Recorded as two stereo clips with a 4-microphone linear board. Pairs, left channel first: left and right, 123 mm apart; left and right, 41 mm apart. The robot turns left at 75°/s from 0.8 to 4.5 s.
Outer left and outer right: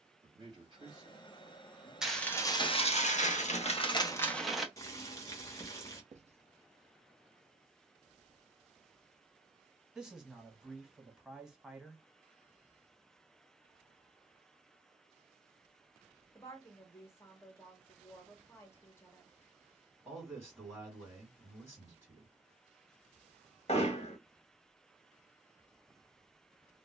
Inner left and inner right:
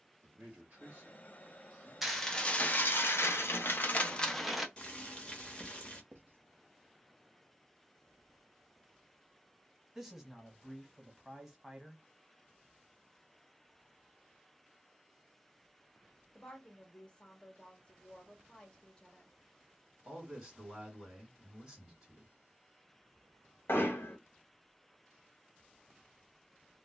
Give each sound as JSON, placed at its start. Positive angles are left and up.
{"t": 0.2, "sound": "a man speaking", "side_deg": -35, "distance_m": 1.1}
{"t": 2.0, "sound": "dishes clattering", "azimuth_deg": -175, "distance_m": 0.6}
{"t": 4.8, "sound": "boiling", "side_deg": 25, "distance_m": 0.8}
{"t": 6.1, "sound": "writing", "side_deg": -65, "distance_m": 0.6}
{"t": 9.9, "sound": "a man speaking", "side_deg": -5, "distance_m": 0.9}
{"t": 16.4, "sound": "a woman speaking", "side_deg": 20, "distance_m": 0.7}
{"t": 20.1, "sound": "a man speaking", "side_deg": -15, "distance_m": 1.5}
{"t": 23.7, "sound": "hammering", "side_deg": 60, "distance_m": 0.9}